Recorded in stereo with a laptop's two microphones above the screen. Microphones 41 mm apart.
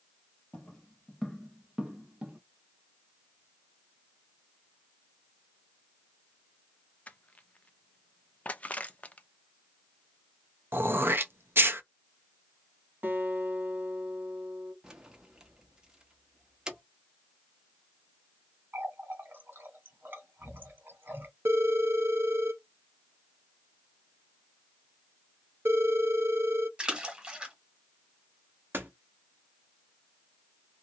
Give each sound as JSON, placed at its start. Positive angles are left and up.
{"t": 0.5, "sound": "footsteps", "side_deg": 25, "distance_m": 1.5}
{"t": 7.1, "sound": "crushing", "side_deg": 40, "distance_m": 0.5}
{"t": 10.7, "sound": "throat clearing", "side_deg": -65, "distance_m": 0.6}
{"t": 13.0, "sound": "a guitar", "side_deg": -55, "distance_m": 1.7}
{"t": 14.8, "sound": "keys jangling", "side_deg": -15, "distance_m": 1.0}
{"t": 18.7, "sound": "a running tap", "side_deg": -65, "distance_m": 1.5}
{"t": 21.4, "sound": "a phone ringing", "side_deg": -80, "distance_m": 0.7}
{"t": 26.8, "sound": "a splash", "side_deg": -20, "distance_m": 1.7}
{"t": 28.7, "sound": "a door slam", "side_deg": -65, "distance_m": 1.0}